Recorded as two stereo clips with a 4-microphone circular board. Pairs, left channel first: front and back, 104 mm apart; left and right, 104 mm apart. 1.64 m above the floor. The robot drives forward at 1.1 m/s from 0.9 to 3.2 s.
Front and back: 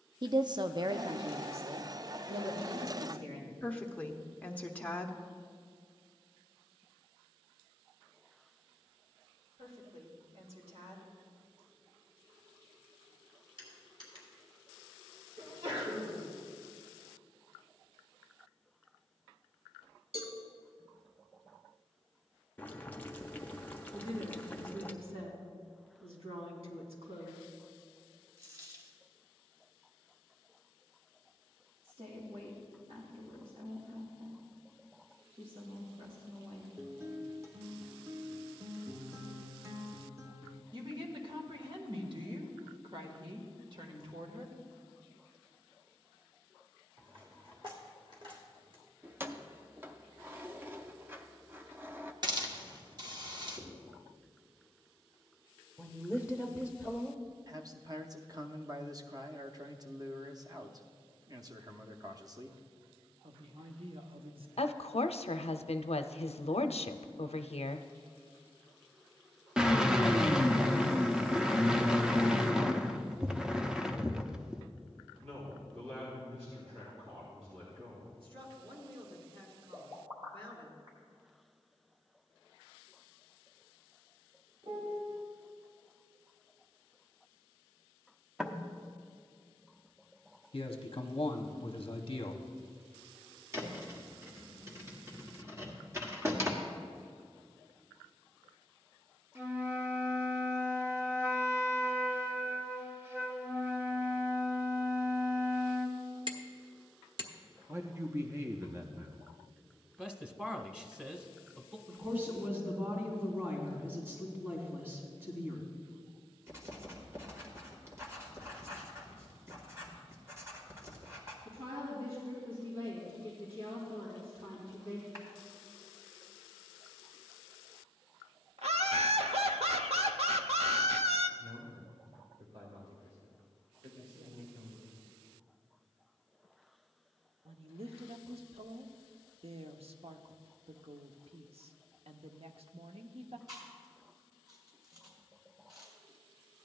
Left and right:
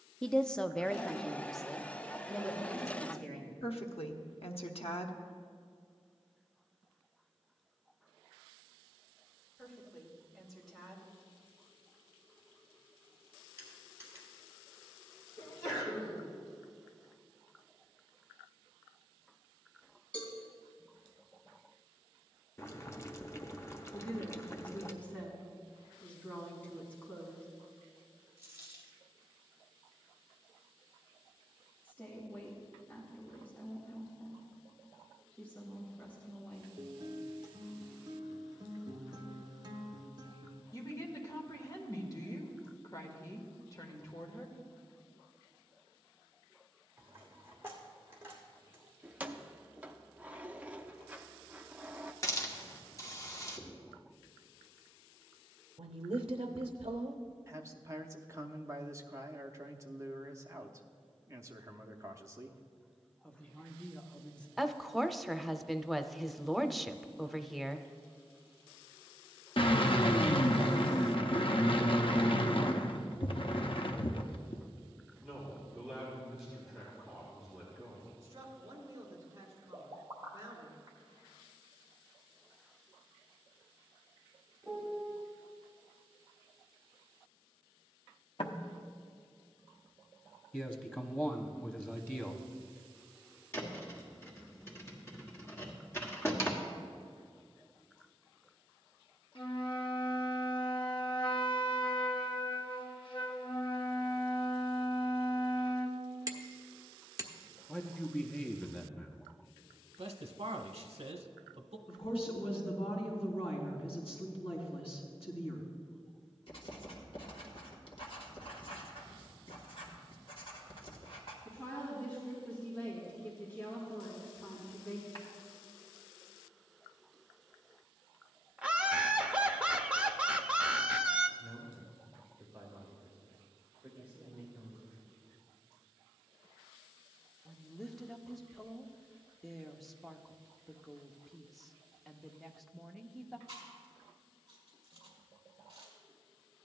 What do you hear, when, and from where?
0.2 s a woman speaking: 170° left, 0.5 m; by 3.5 s straight behind, 3 m
3.6 s a woman speaking: 75° left, 0.7 m
9.6 s a woman speaking: straight behind, 2.5 m
13.6 s crushing: 150° right, 3.5 m
15.4 s a sneeze: 140° left, 4.5 m
20.1 s a cowbell: 170° left, 2.5 m
22.6 s boiling: 60° left, 0.7 m
23.9 s a woman speaking: 165° left, 2.5 m
28.4 s a dropped coin: 140° right, 1.8 m
31.8 s a woman speaking: 165° left, 1.9 m
36.8 s a guitar: 125° right, 0.8 m
40.7 s a woman speaking: 145° left, 1.6 m
47.0 s a dropped coin: 150° right, 2 m
49.0 s keys jangling: 145° right, 0.5 m
52.2 s a hiss: 145° left, 1.0 m
53.6 s writing: 175° right, 3 m
55.8 s a woman speaking: 105° right, 0.7 m
57.5 s a man speaking: 140° right, 0.8 m
63.2 s a man speaking: 170° left, 0.8 m
64.6 s a woman speaking: straight ahead, 0.5 m
69.6 s a drill: 100° left, 0.6 m
75.2 s a man speaking: 175° right, 3 m
78.2 s a man speaking: 150° right, 2.5 m
79.7 s a pop: 145° right, 2.5 m
84.6 s a piano: straight behind, 2.5 m
88.4 s knocking: 100° left, 0.8 m
90.5 s a man speaking: 20° left, 0.8 m
93.5 s a thud: 140° left, 1.4 m
99.3 s a flute: 115° left, 0.9 m
106.3 s hammering: 145° right, 0.8 m
107.7 s a man speaking: 160° left, 0.5 m
110.0 s a man speaking: 100° right, 1.0 m
111.9 s a woman speaking: 115° left, 3 m
116.5 s writing: 115° left, 1.6 m
121.5 s a woman speaking: 160° left, 2.5 m
125.2 s a clap: 125° left, 1.8 m
128.6 s laughter: 170° right, 0.8 m
131.4 s a man speaking: 155° right, 1.3 m
137.4 s a woman speaking: straight behind, 0.7 m
143.5 s chewing: 130° right, 3 m